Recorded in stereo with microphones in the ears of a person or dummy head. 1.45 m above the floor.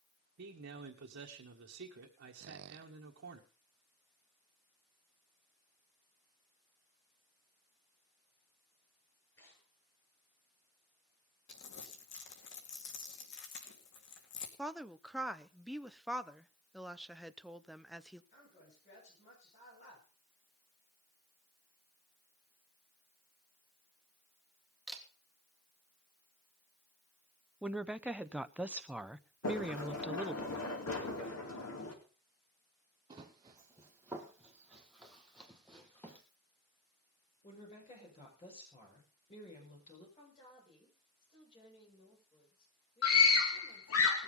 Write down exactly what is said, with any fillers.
Being now in possession of the secret, I sat down in a corner. Father will cry. Be with Father, Elisha had told them as he... I'm going to stretch as much as I like. When Rebekah had got thus far, Miriam looked a little... When Rebekah had got thus far, Miriam looked a little... From Derby, still journeying northwards, we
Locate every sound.
0.4 s a man speaking: 65° right (ahead or behind), 1.6 m
2.4 s a squeak: 60° right (ahead or behind), 0.6 m
9.4 s tearing paper: 15° left (ahead or behind), 9 m
11.5 s crumpling: 60° left (ahead or behind), 2.5 m
14.6 s a woman speaking: 5° right (ahead or behind), 0.7 m
18.3 s a man speaking: 40° left (ahead or behind), 9 m
24.9 s a camera shutter: centre (ahead or behind), 3 m
27.6 s a woman speaking: 5° right (ahead or behind), 0.6 m
29.4 s a sliding door: 85° left, 4.5 m
33.1 s running footsteps: 25° right (ahead or behind), 2 m; by 36.2 s 5° left (ahead or behind), 3 m
37.4 s a woman speaking: 30° left (ahead or behind), 5.5 m
40.2 s a woman speaking: 30° left (ahead or behind), 7 m
43.0 s a scream: 75° left (ahead or behind), 1.0 m